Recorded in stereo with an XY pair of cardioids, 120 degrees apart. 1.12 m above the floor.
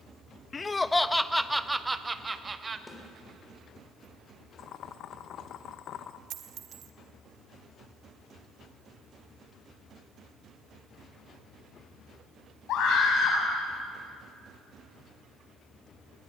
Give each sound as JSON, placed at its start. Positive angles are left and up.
{"t": 0.5, "sound": "laughter", "azimuth_deg": 25, "distance_m": 1.0}
{"t": 2.9, "sound": "a snare drum", "azimuth_deg": 10, "distance_m": 3.5}
{"t": 4.6, "sound": "boiling", "azimuth_deg": 60, "distance_m": 0.9}
{"t": 6.3, "sound": "a dropped coin", "azimuth_deg": -65, "distance_m": 1.4}
{"t": 12.7, "sound": "a scream", "azimuth_deg": 70, "distance_m": 7.0}